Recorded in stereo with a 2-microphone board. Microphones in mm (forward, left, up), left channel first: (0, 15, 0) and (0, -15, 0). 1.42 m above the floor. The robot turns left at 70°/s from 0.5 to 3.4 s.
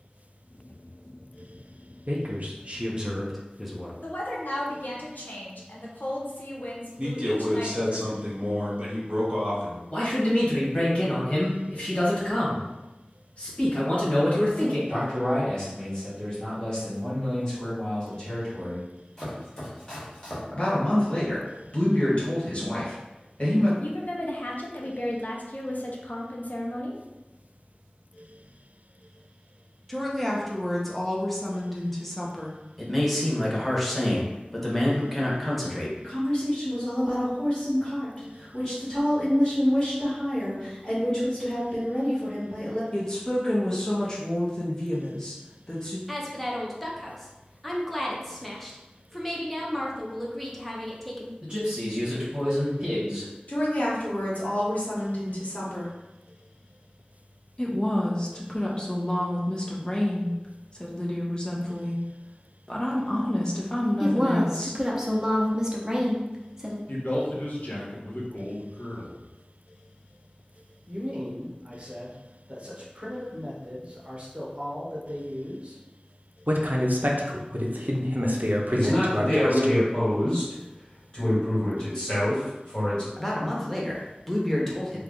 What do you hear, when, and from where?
2.1 s a man speaking: 90° right, 0.6 m; by 3.9 s straight behind, 0.6 m
4.0 s a woman speaking: 80° left, 0.9 m
7.0 s a man speaking: 45° right (ahead or behind), 0.9 m
9.9 s a man speaking: 40° left (ahead or behind), 1.5 m
14.9 s a man speaking: 25° left (ahead or behind), 1.5 m
19.2 s chopping: 20° left (ahead or behind), 1.3 m
20.5 s a man speaking: 40° left (ahead or behind), 1.4 m
23.8 s a woman speaking: 65° left (ahead or behind), 0.6 m
29.9 s a woman speaking: 5° left (ahead or behind), 0.6 m
32.8 s a man speaking: centre (ahead or behind), 0.9 m
36.0 s a woman speaking: 15° left (ahead or behind), 1.7 m
42.9 s a woman speaking: 20° left (ahead or behind), 0.7 m
46.1 s a woman speaking: 5° left (ahead or behind), 0.8 m
51.4 s a man speaking: 30° right (ahead or behind), 1.3 m
53.5 s a woman speaking: 55° left (ahead or behind), 1.0 m
57.6 s a woman speaking: 25° left (ahead or behind), 0.7 m
64.0 s a woman speaking: 20° right (ahead or behind), 0.6 m
66.9 s a man speaking: 65° left (ahead or behind), 1.0 m
70.9 s a man speaking: 40° right (ahead or behind), 0.8 m
76.5 s a man speaking: 65° right (ahead or behind), 0.6 m
78.7 s a man speaking: 25° left (ahead or behind), 1.9 m
83.2 s a man speaking: 10° left (ahead or behind), 0.8 m